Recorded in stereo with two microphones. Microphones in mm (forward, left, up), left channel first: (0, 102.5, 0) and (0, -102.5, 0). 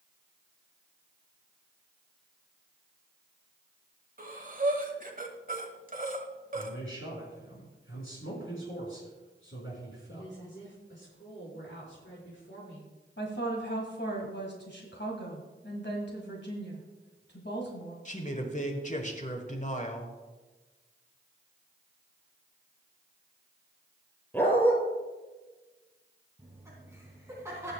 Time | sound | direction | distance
4.2 | breathing | 45° right (ahead or behind) | 1.4 m
6.5 | a man speaking | 70° left (ahead or behind) | 4.5 m
10.1 | a woman speaking | 70° left (ahead or behind) | 5.5 m
13.2 | a woman speaking | 60° left (ahead or behind) | 1.8 m
18.1 | a man speaking | 35° left (ahead or behind) | 1.4 m
24.3 | a dog barking | 10° left (ahead or behind) | 2 m
26.4 | laughter | 15° right (ahead or behind) | 2.5 m